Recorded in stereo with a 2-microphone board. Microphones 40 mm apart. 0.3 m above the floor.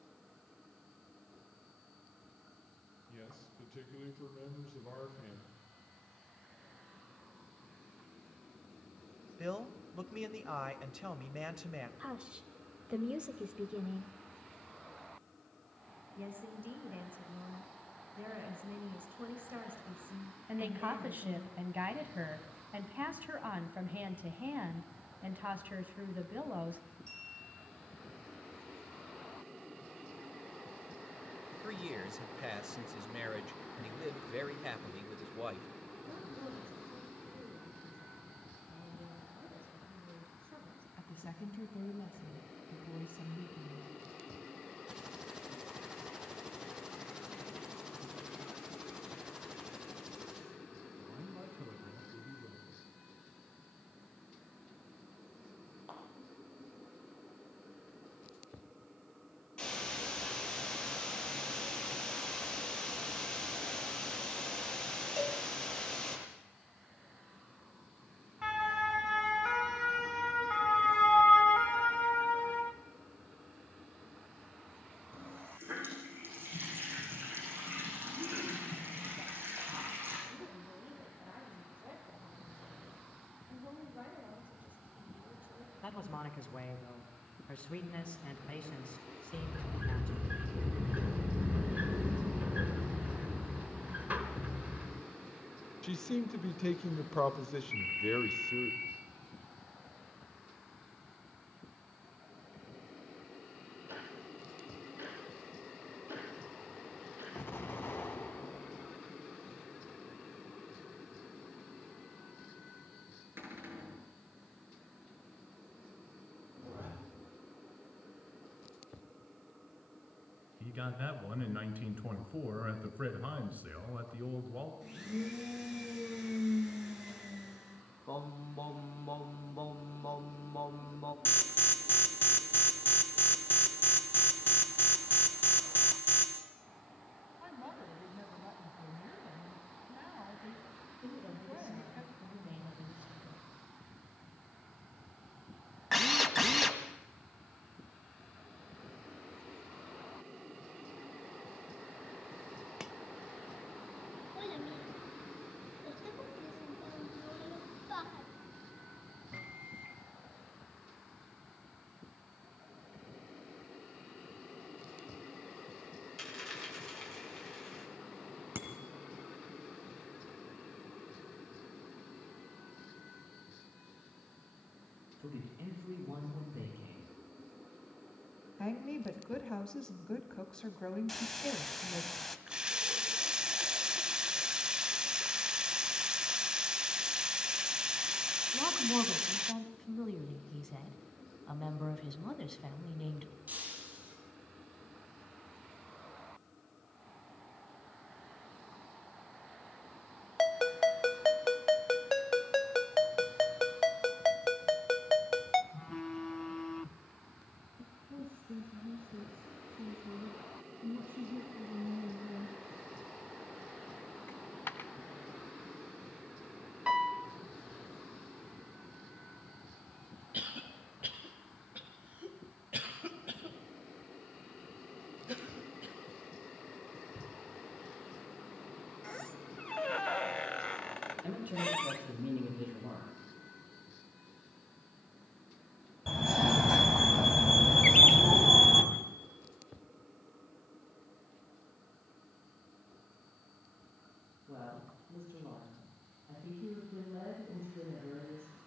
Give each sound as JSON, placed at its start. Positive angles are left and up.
{"t": 3.1, "sound": "a man speaking", "side_deg": 10, "distance_m": 4.5}
{"t": 9.4, "sound": "a man speaking", "side_deg": -15, "distance_m": 1.3}
{"t": 12.0, "sound": "a woman speaking", "side_deg": -25, "distance_m": 1.0}
{"t": 16.2, "sound": "a woman speaking", "side_deg": -55, "distance_m": 3.5}
{"t": 20.5, "sound": "a woman speaking", "side_deg": -50, "distance_m": 2.0}
{"t": 27.1, "sound": "a clink", "side_deg": 15, "distance_m": 7.0}
{"t": 31.6, "sound": "a man speaking", "side_deg": -15, "distance_m": 1.0}
{"t": 36.0, "sound": "a woman speaking", "side_deg": -75, "distance_m": 5.0}
{"t": 41.0, "sound": "a woman speaking", "side_deg": 50, "distance_m": 3.0}
{"t": 44.9, "sound": "typing on a keyboard", "side_deg": -20, "distance_m": 4.0}
{"t": 51.0, "sound": "a man speaking", "side_deg": -65, "distance_m": 2.5}
{"t": 55.9, "sound": "a clap", "side_deg": -40, "distance_m": 7.0}
{"t": 59.6, "sound": "a hiss", "side_deg": 20, "distance_m": 8.0}
{"t": 65.2, "sound": "a cowbell", "side_deg": -15, "distance_m": 2.0}
{"t": 68.4, "sound": "a siren", "side_deg": -20, "distance_m": 3.0}
{"t": 75.1, "sound": "a running tap", "side_deg": -70, "distance_m": 7.5}
{"t": 80.3, "sound": "a woman speaking", "side_deg": -45, "distance_m": 7.5}
{"t": 85.8, "sound": "a man speaking", "side_deg": 35, "distance_m": 3.0}
{"t": 89.3, "sound": "a sliding door", "side_deg": -40, "distance_m": 2.5}
{"t": 95.8, "sound": "a man speaking", "side_deg": 15, "distance_m": 0.9}
{"t": 97.7, "sound": "a ringtone", "side_deg": 10, "distance_m": 7.0}
{"t": 103.9, "sound": "ticking", "side_deg": -80, "distance_m": 9.0}
{"t": 107.3, "sound": "an explosion", "side_deg": 65, "distance_m": 1.9}
{"t": 113.4, "sound": "a cupboard door", "side_deg": -70, "distance_m": 6.0}
{"t": 116.6, "sound": "a zipper", "side_deg": -60, "distance_m": 9.0}
{"t": 120.6, "sound": "a man speaking", "side_deg": -40, "distance_m": 3.0}
{"t": 124.8, "sound": "a blender", "side_deg": -15, "distance_m": 5.0}
{"t": 128.1, "sound": "singing", "side_deg": 70, "distance_m": 1.1}
{"t": 131.2, "sound": "an alarm", "side_deg": 65, "distance_m": 2.5}
{"t": 137.4, "sound": "a woman speaking", "side_deg": -25, "distance_m": 3.0}
{"t": 141.0, "sound": "a woman speaking", "side_deg": -35, "distance_m": 7.0}
{"t": 145.9, "sound": "a drill", "side_deg": 5, "distance_m": 2.0}
{"t": 152.8, "sound": "chopping", "side_deg": -15, "distance_m": 0.7}
{"t": 154.3, "sound": "a child speaking", "side_deg": 5, "distance_m": 2.5}
{"t": 159.3, "sound": "a microwave", "side_deg": -25, "distance_m": 1.9}
{"t": 166.2, "sound": "a dropped coin", "side_deg": 5, "distance_m": 8.5}
{"t": 168.6, "sound": "a bicycle bell", "side_deg": -70, "distance_m": 2.0}
{"t": 175.2, "sound": "a man speaking", "side_deg": -80, "distance_m": 8.0}
{"t": 178.6, "sound": "a woman speaking", "side_deg": 20, "distance_m": 1.6}
{"t": 181.1, "sound": "a hiss", "side_deg": 5, "distance_m": 1.8}
{"t": 182.5, "sound": "a running tap", "side_deg": -20, "distance_m": 0.6}
{"t": 188.5, "sound": "a woman speaking", "side_deg": 10, "distance_m": 2.0}
{"t": 193.5, "sound": "breaking glass", "side_deg": -45, "distance_m": 5.5}
{"t": 200.4, "sound": "a ringtone", "side_deg": 5, "distance_m": 0.6}
{"t": 205.7, "sound": "a phone buzzing", "side_deg": 20, "distance_m": 0.5}
{"t": 207.8, "sound": "a woman speaking", "side_deg": -65, "distance_m": 3.0}
{"t": 214.3, "sound": "a dropped coin", "side_deg": 70, "distance_m": 0.9}
{"t": 216.9, "sound": "a piano", "side_deg": -20, "distance_m": 1.1}
{"t": 220.3, "sound": "a cough", "side_deg": -50, "distance_m": 2.0}
{"t": 227.2, "sound": "a thud", "side_deg": -70, "distance_m": 3.5}
{"t": 229.0, "sound": "a squeak", "side_deg": 25, "distance_m": 1.1}
{"t": 231.2, "sound": "a man speaking", "side_deg": -45, "distance_m": 8.5}
{"t": 236.1, "sound": "a fire alarm", "side_deg": -15, "distance_m": 3.5}
{"t": 237.8, "sound": "a bird", "side_deg": 35, "distance_m": 0.6}
{"t": 244.5, "sound": "a woman speaking", "side_deg": -75, "distance_m": 9.5}